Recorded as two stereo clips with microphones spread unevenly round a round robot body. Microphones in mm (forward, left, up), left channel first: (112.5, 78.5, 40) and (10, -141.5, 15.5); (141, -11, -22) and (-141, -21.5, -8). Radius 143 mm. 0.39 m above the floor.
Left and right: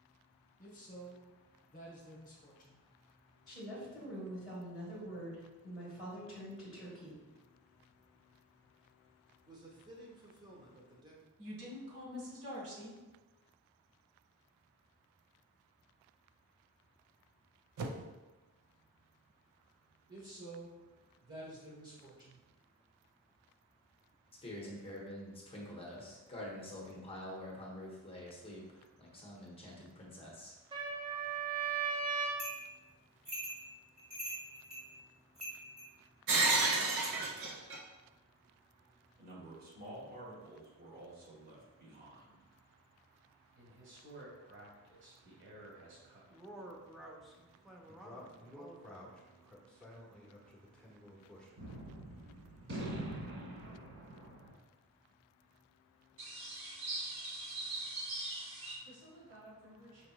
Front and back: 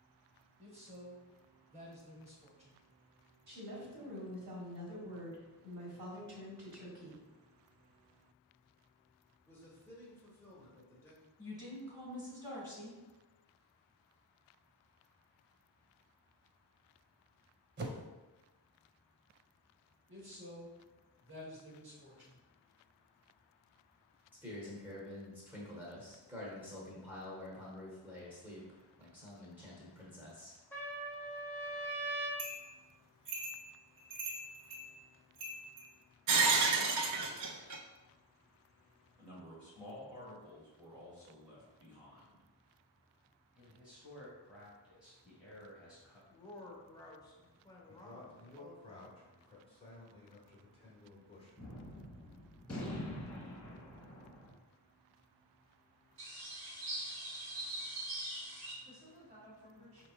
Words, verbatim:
If so, that is their misfortune. She left the room without another word, and my father turned to Turkey. Was a fitting fulfillment of the decade. You didn't call Missus Darcy? If so, that is their misfortune. Spears and parabens twinkled at us, guarding the sulking pile whereupon Ruth lay asleep, like some enchanted princess. A number of small articles were also left behind. In historic practice, the error has cut. Roar, grouse, and around. Neil crouched and crept silently up to the tangle of bushes. Priscilla got up from her chair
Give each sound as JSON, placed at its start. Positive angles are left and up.
{"t": 0.6, "sound": "a man speaking", "azimuth_deg": 120, "distance_m": 1.2}
{"t": 3.5, "sound": "a woman speaking", "azimuth_deg": 160, "distance_m": 1.8}
{"t": 9.4, "sound": "a man speaking", "azimuth_deg": -70, "distance_m": 1.4}
{"t": 11.4, "sound": "a woman speaking", "azimuth_deg": -100, "distance_m": 2.5}
{"t": 17.8, "sound": "a whoosh", "azimuth_deg": -125, "distance_m": 0.6}
{"t": 20.1, "sound": "a man speaking", "azimuth_deg": -170, "distance_m": 1.6}
{"t": 24.3, "sound": "a man speaking", "azimuth_deg": 100, "distance_m": 1.0}
{"t": 30.7, "sound": "a trumpet", "azimuth_deg": -70, "distance_m": 1.0}
{"t": 32.4, "sound": "a bell", "azimuth_deg": 180, "distance_m": 1.8}
{"t": 36.3, "sound": "breaking glass", "azimuth_deg": -165, "distance_m": 0.7}
{"t": 39.2, "sound": "a man speaking", "azimuth_deg": -105, "distance_m": 1.8}
{"t": 43.6, "sound": "a man speaking", "azimuth_deg": -90, "distance_m": 1.9}
{"t": 46.3, "sound": "a woman speaking", "azimuth_deg": -40, "distance_m": 0.8}
{"t": 47.9, "sound": "a man speaking", "azimuth_deg": -30, "distance_m": 1.2}
{"t": 51.6, "sound": "a gunshot", "azimuth_deg": -85, "distance_m": 1.7}
{"t": 56.2, "sound": "a bird", "azimuth_deg": -150, "distance_m": 1.6}
{"t": 58.9, "sound": "a woman speaking", "azimuth_deg": -115, "distance_m": 1.8}